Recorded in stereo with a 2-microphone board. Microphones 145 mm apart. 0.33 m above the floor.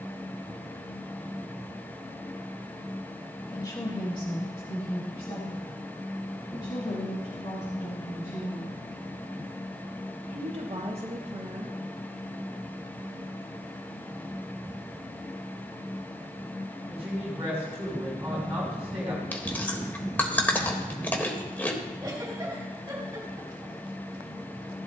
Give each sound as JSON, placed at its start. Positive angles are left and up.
{"t": 3.5, "sound": "a woman speaking", "side_deg": 25, "distance_m": 1.3}
{"t": 10.3, "sound": "a woman speaking", "side_deg": -45, "distance_m": 1.6}
{"t": 16.9, "sound": "a woman speaking", "side_deg": -10, "distance_m": 3.0}
{"t": 19.3, "sound": "chewing", "side_deg": 10, "distance_m": 1.4}
{"t": 22.0, "sound": "a giggle", "side_deg": -25, "distance_m": 4.0}